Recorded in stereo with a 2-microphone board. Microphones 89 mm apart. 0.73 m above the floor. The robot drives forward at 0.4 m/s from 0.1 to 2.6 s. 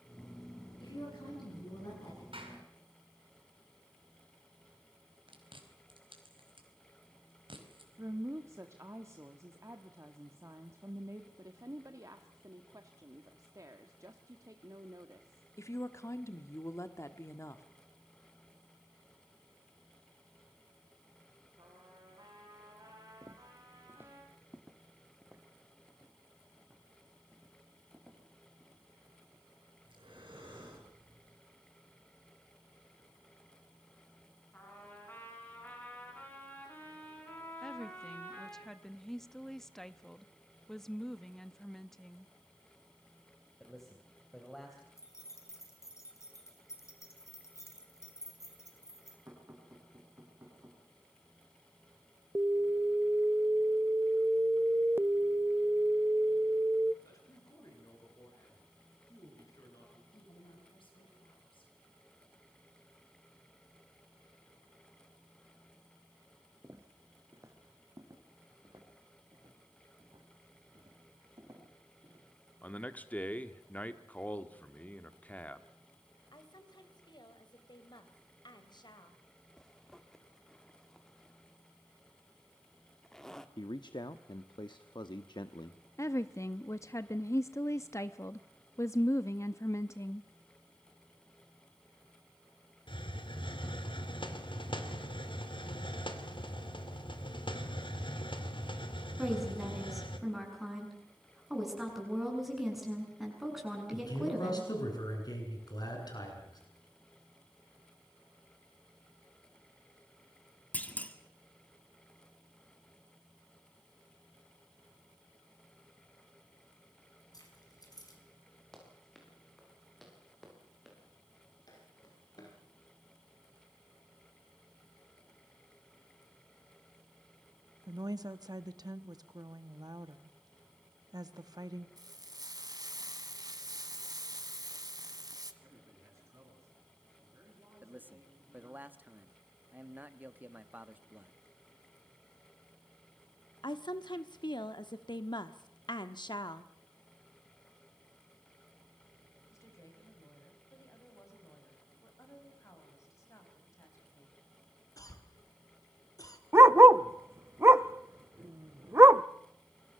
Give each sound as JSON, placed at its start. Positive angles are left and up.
{"t": 0.8, "sound": "a woman speaking", "side_deg": 60, "distance_m": 10.0}
{"t": 2.3, "sound": "a clap", "side_deg": -85, "distance_m": 6.0}
{"t": 5.3, "sound": "chewing", "side_deg": -70, "distance_m": 4.5}
{"t": 8.0, "sound": "a woman speaking", "side_deg": -35, "distance_m": 1.6}
{"t": 11.4, "sound": "a woman speaking", "side_deg": -40, "distance_m": 1.5}
{"t": 15.6, "sound": "a woman speaking", "side_deg": 35, "distance_m": 1.4}
{"t": 21.6, "sound": "a trumpet", "side_deg": -45, "distance_m": 9.0}
{"t": 23.2, "sound": "footsteps", "side_deg": -35, "distance_m": 1.0}
{"t": 29.9, "sound": "breathing", "side_deg": -65, "distance_m": 8.0}
{"t": 34.5, "sound": "a trumpet", "side_deg": 20, "distance_m": 7.5}
{"t": 37.6, "sound": "a woman speaking", "side_deg": 5, "distance_m": 1.1}
{"t": 43.6, "sound": "a man speaking", "side_deg": 5, "distance_m": 3.0}
{"t": 45.0, "sound": "keys jangling", "side_deg": 35, "distance_m": 4.0}
{"t": 49.3, "sound": "knocking", "side_deg": -25, "distance_m": 7.0}
{"t": 52.4, "sound": "an alarm", "side_deg": -25, "distance_m": 0.5}
{"t": 57.0, "sound": "a man speaking", "side_deg": 40, "distance_m": 10.0}
{"t": 60.1, "sound": "a woman speaking", "side_deg": 70, "distance_m": 5.5}
{"t": 66.6, "sound": "footsteps", "side_deg": -25, "distance_m": 1.9}
{"t": 72.6, "sound": "a man speaking", "side_deg": 20, "distance_m": 1.5}
{"t": 76.3, "sound": "a woman speaking", "side_deg": 55, "distance_m": 3.0}
{"t": 79.6, "sound": "a zipper", "side_deg": 5, "distance_m": 1.4}
{"t": 83.6, "sound": "a man speaking", "side_deg": 60, "distance_m": 1.0}
{"t": 86.0, "sound": "a woman speaking", "side_deg": 35, "distance_m": 0.7}
{"t": 92.9, "sound": "a hiss", "side_deg": 65, "distance_m": 2.5}
{"t": 99.2, "sound": "a woman speaking", "side_deg": -5, "distance_m": 7.5}
{"t": 103.9, "sound": "a man speaking", "side_deg": 50, "distance_m": 7.5}
{"t": 110.7, "sound": "a clunk", "side_deg": 15, "distance_m": 2.0}
{"t": 117.3, "sound": "keys jangling", "side_deg": 45, "distance_m": 5.5}
{"t": 118.7, "sound": "running footsteps", "side_deg": 5, "distance_m": 8.5}
{"t": 121.7, "sound": "footsteps", "side_deg": 50, "distance_m": 8.0}
{"t": 127.9, "sound": "a woman speaking", "side_deg": -45, "distance_m": 1.0}
{"t": 132.0, "sound": "frying", "side_deg": -50, "distance_m": 1.7}
{"t": 135.6, "sound": "a man speaking", "side_deg": -35, "distance_m": 7.5}
{"t": 137.8, "sound": "a man speaking", "side_deg": -20, "distance_m": 1.3}
{"t": 143.6, "sound": "a woman speaking", "side_deg": 60, "distance_m": 1.2}
{"t": 149.5, "sound": "a woman speaking", "side_deg": 35, "distance_m": 5.5}
{"t": 155.0, "sound": "a cough", "side_deg": 40, "distance_m": 3.0}
{"t": 156.5, "sound": "a dog barking", "side_deg": -30, "distance_m": 0.6}